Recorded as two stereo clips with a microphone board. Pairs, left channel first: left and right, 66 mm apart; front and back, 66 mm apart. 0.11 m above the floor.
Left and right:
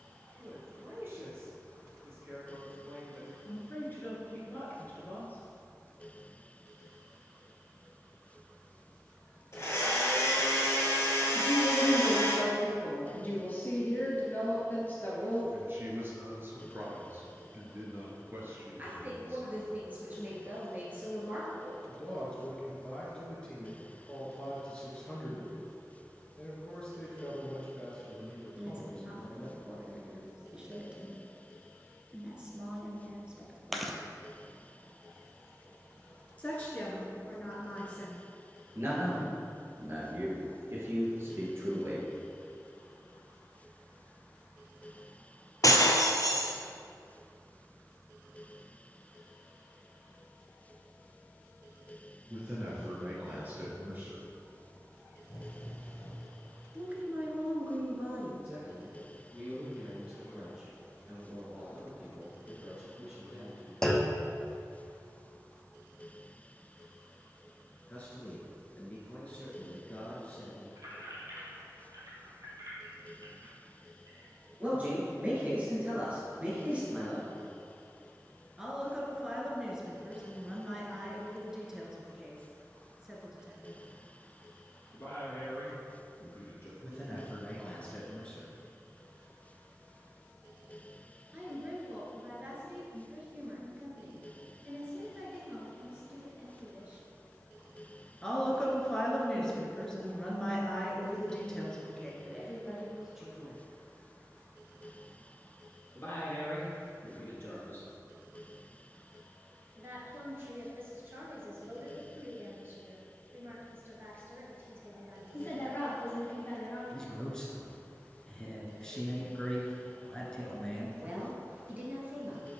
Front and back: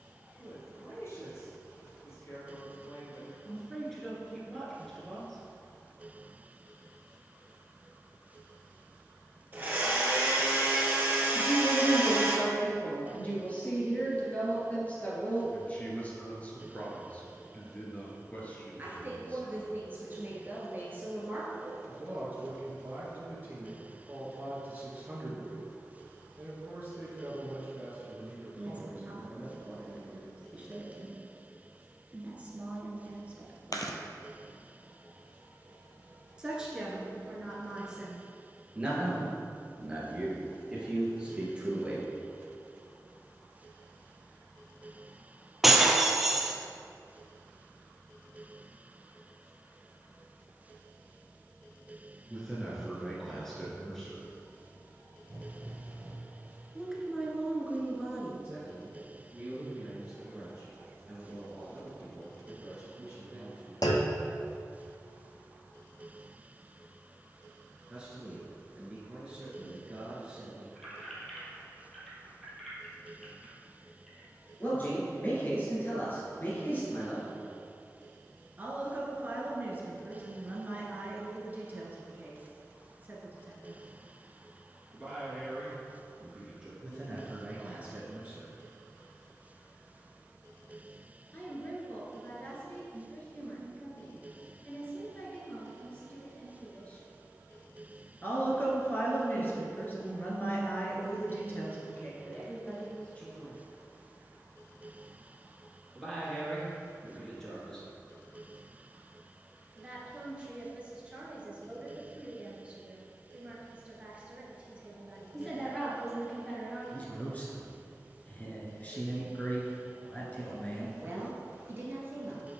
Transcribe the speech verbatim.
I'm afraid you don't keep much, Mister Barnes. Do remember this life before, and you will see here developments that will. And she was unsurprised and did not question I think one of the events. things which made Bell Wave so remarkable. It was working five to the T, all five to six hundred of them. And of course, they travel much faster than nuclear It's an pulse. awful lot of water in there, she showed it to me. And that small young candlestick. Such young are not my son. No, not you, if you speak truly. With an effort, I glanced at Mercer. Look at my long green body. Exactly. You and Karen took grudge, and with more of all other people, the grudge pulls you down too. Trust me, and be quite certain that God sent me. Well, Jean, make haste and tell us. Make haste, my love. I'll look up a file of newspapers and run my eye over the details of the case, said the detective. Goodbye, Mary, concluded Joe. With an effort, I glanced at Mercer. I am grateful for the audacity and good humor in company, and as soon as I get home, I'm stupid and foolish. I'll look up a file of newspapers and run my eye over the details of the case. But everybody withdrew. Goodbye, Harry, repeated Jarvis. That plum tree of Missus Charlie's is loaded with fruit again this year, remarked Mister Baxter at the tea table that evening. He said that Ralph was in the Confederate Army. He's roasting. And if she ain't great, I'd tell a man. Well, he did not say much.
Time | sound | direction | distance
0.4 | a man speaking | 40° right | 2 m
3.5 | a woman speaking | 75° left | 1.4 m
9.5 | a blender | 125° left | 1.2 m
11.3 | a woman speaking | 50° left | 2.0 m
15.5 | a man speaking | 55° right | 1.5 m
18.8 | a woman speaking | 140° right | 1.8 m
21.9 | a man speaking | 150° left | 1.4 m
28.6 | a woman speaking | 145° right | 1.2 m
33.7 | chewing | straight ahead | 0.6 m
36.4 | a woman speaking | 120° left | 1.1 m
38.8 | a man speaking | 115° right | 1.9 m
45.6 | breaking glass | 95° left | 0.6 m
52.3 | a man speaking | 80° right | 1.2 m
55.3 | a pop | 115° left | 2 m
56.8 | a woman speaking | 105° right | 1.2 m
58.4 | a man speaking | 130° right | 1.9 m
63.8 | a clunk | 10° left | 0.8 m
67.9 | a man speaking | 130° left | 1.7 m
70.8 | keys jangling | 85° right | 2.0 m
74.6 | a man speaking | 35° right | 1.8 m
78.6 | a woman speaking | 160° right | 1.2 m
84.9 | a man speaking | 110° left | 1.9 m
86.8 | a man speaking | 135° left | 1.4 m
91.3 | a woman speaking | 40° right | 1.6 m
98.2 | a woman speaking | 15° left | 1.4 m
102.2 | a woman speaking | 15° right | 1.4 m
106.0 | a man speaking | 75° left | 1.9 m
109.8 | a woman speaking | 120° right | 1.6 m
115.3 | a woman speaking | 75° left | 1.9 m
116.9 | a man speaking | 25° left | 1.3 m
121.0 | a woman speaking | 140° right | 1.5 m